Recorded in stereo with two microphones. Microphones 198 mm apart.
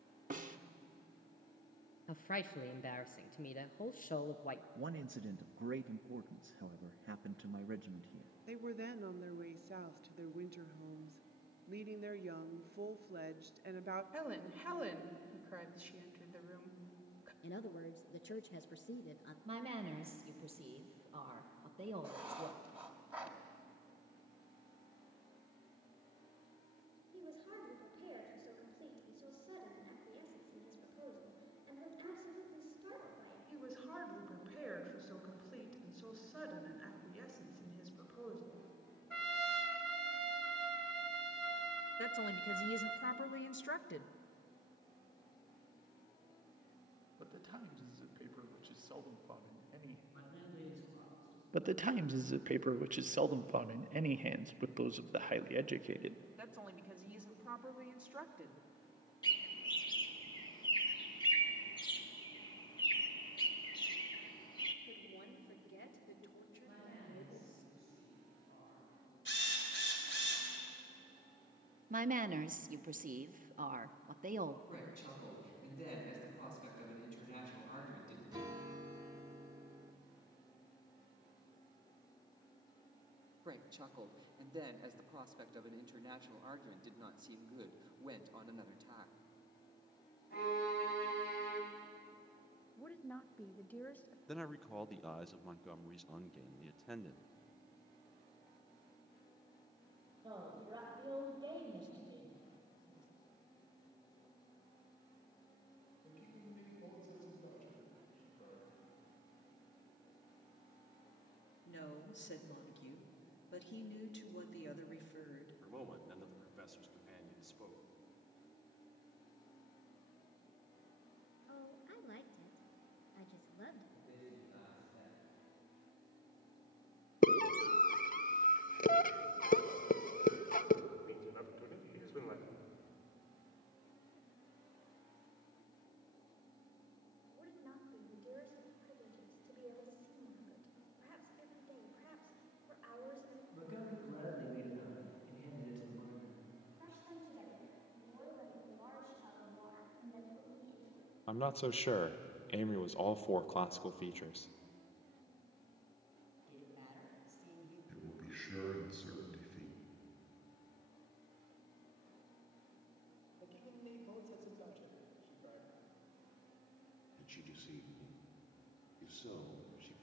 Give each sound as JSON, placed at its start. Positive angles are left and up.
{"t": 0.3, "sound": "a snare drum", "side_deg": -40, "distance_m": 1.0}
{"t": 2.1, "sound": "a man speaking", "side_deg": 45, "distance_m": 0.6}
{"t": 4.8, "sound": "a man speaking", "side_deg": -70, "distance_m": 0.5}
{"t": 8.5, "sound": "a woman speaking", "side_deg": -55, "distance_m": 0.7}
{"t": 14.1, "sound": "a woman speaking", "side_deg": -10, "distance_m": 1.8}
{"t": 17.4, "sound": "a woman speaking", "side_deg": 65, "distance_m": 0.6}
{"t": 19.4, "sound": "a woman speaking", "side_deg": -30, "distance_m": 1.2}
{"t": 22.0, "sound": "writing", "side_deg": -10, "distance_m": 2.0}
{"t": 27.1, "sound": "a woman speaking", "side_deg": -20, "distance_m": 5.5}
{"t": 33.5, "sound": "a woman speaking", "side_deg": 0, "distance_m": 4.5}
{"t": 39.1, "sound": "a trumpet", "side_deg": 5, "distance_m": 2.5}
{"t": 42.0, "sound": "a woman speaking", "side_deg": 70, "distance_m": 0.8}
{"t": 47.2, "sound": "a man speaking", "side_deg": -25, "distance_m": 1.5}
{"t": 50.1, "sound": "a man speaking", "side_deg": 80, "distance_m": 9.0}
{"t": 51.5, "sound": "a man speaking", "side_deg": -40, "distance_m": 0.7}
{"t": 56.4, "sound": "a woman speaking", "side_deg": -5, "distance_m": 2.0}
{"t": 59.2, "sound": "a bird", "side_deg": 20, "distance_m": 1.5}
{"t": 64.8, "sound": "a woman speaking", "side_deg": 70, "distance_m": 3.0}
{"t": 66.6, "sound": "a woman speaking", "side_deg": 55, "distance_m": 5.0}
{"t": 69.2, "sound": "a drill", "side_deg": 75, "distance_m": 5.5}
{"t": 71.9, "sound": "a woman speaking", "side_deg": -45, "distance_m": 0.7}
{"t": 74.7, "sound": "a woman speaking", "side_deg": 40, "distance_m": 8.5}
{"t": 78.3, "sound": "a guitar", "side_deg": -20, "distance_m": 1.9}
{"t": 83.5, "sound": "a woman speaking", "side_deg": -20, "distance_m": 1.3}
{"t": 90.3, "sound": "a violin", "side_deg": 50, "distance_m": 6.5}
{"t": 92.8, "sound": "a woman speaking", "side_deg": 10, "distance_m": 0.8}
{"t": 94.3, "sound": "a man speaking", "side_deg": 0, "distance_m": 0.6}
{"t": 100.2, "sound": "a woman speaking", "side_deg": -20, "distance_m": 6.5}
{"t": 106.0, "sound": "a man speaking", "side_deg": 40, "distance_m": 6.0}
{"t": 111.7, "sound": "a woman speaking", "side_deg": 65, "distance_m": 2.5}
{"t": 115.6, "sound": "a man speaking", "side_deg": 0, "distance_m": 2.5}
{"t": 121.5, "sound": "a woman speaking", "side_deg": 65, "distance_m": 1.4}
{"t": 123.9, "sound": "a man speaking", "side_deg": 55, "distance_m": 5.0}
{"t": 127.2, "sound": "a scream", "side_deg": 45, "distance_m": 0.8}
{"t": 131.0, "sound": "a man speaking", "side_deg": 20, "distance_m": 3.5}
{"t": 137.3, "sound": "a woman speaking", "side_deg": -10, "distance_m": 4.0}
{"t": 143.5, "sound": "a man speaking", "side_deg": 40, "distance_m": 8.5}
{"t": 146.7, "sound": "a woman speaking", "side_deg": -15, "distance_m": 6.5}
{"t": 151.3, "sound": "a man speaking", "side_deg": 30, "distance_m": 0.7}
{"t": 156.5, "sound": "a woman speaking", "side_deg": -15, "distance_m": 5.0}
{"t": 157.9, "sound": "a man speaking", "side_deg": 5, "distance_m": 6.5}
{"t": 163.4, "sound": "a man speaking", "side_deg": 35, "distance_m": 4.0}
{"t": 167.2, "sound": "a man speaking", "side_deg": 40, "distance_m": 2.5}